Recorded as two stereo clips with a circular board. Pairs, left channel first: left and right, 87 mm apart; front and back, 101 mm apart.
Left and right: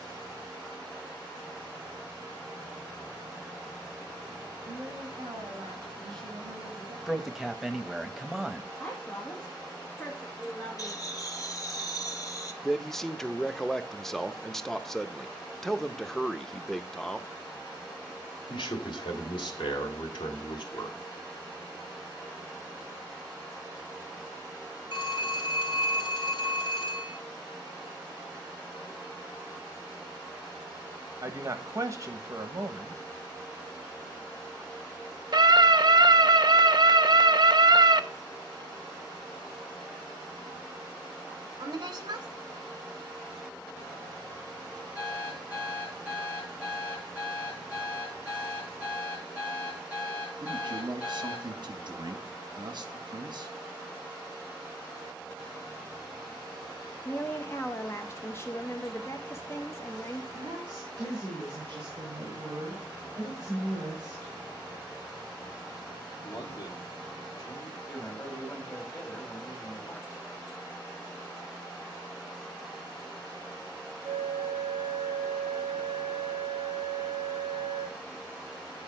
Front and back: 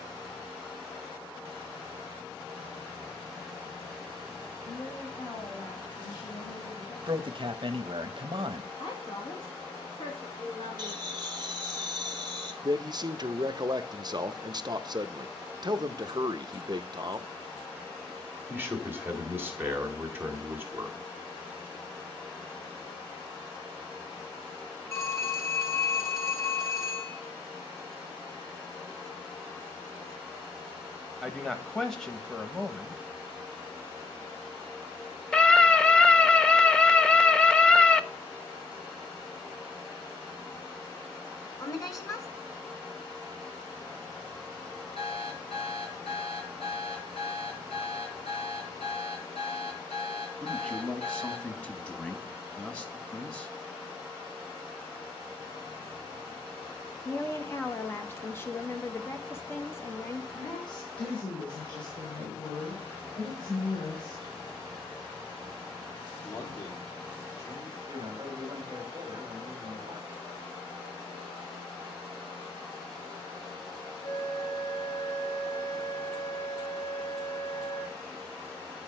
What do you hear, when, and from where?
4.7 s a woman speaking: 50° right, 6 m
7.1 s a man speaking: 175° right, 0.8 m
8.8 s a woman speaking: 15° left, 1.6 m
10.8 s laughter: 135° left, 1.1 m
12.6 s a man speaking: 175° left, 0.6 m
18.5 s a man speaking: 110° left, 1.8 m
24.9 s a phone ringing: 60° left, 3 m
31.2 s a man speaking: 80° right, 1.1 m
35.3 s a scream: 80° right, 0.7 m
41.6 s a woman speaking: 55° right, 1.5 m
45.0 s an alarm clock: 25° right, 7 m
50.4 s a man speaking: 75° right, 1.2 m
57.0 s a woman speaking: 50° left, 1.1 m
60.3 s a woman speaking: 45° right, 2.5 m
66.2 s a man speaking: 55° left, 2 m
67.9 s a man speaking: 140° left, 1.8 m
74.0 s a flute: 55° right, 3 m